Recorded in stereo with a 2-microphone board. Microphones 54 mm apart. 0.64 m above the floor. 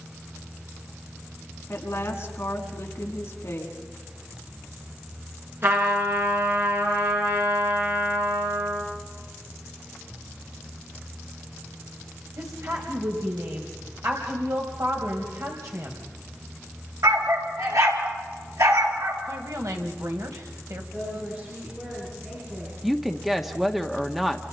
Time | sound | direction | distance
1.7 | a woman speaking | 40° left (ahead or behind) | 6 m
5.6 | a trumpet | 45° right (ahead or behind) | 4 m
12.4 | a woman speaking | 65° right (ahead or behind) | 3.5 m
17.0 | a dog barking | 80° right | 4 m
19.3 | a woman speaking | 65° right (ahead or behind) | 3 m
20.9 | a woman speaking | 30° right (ahead or behind) | 9.5 m
22.8 | a woman speaking | 5° right (ahead or behind) | 1.2 m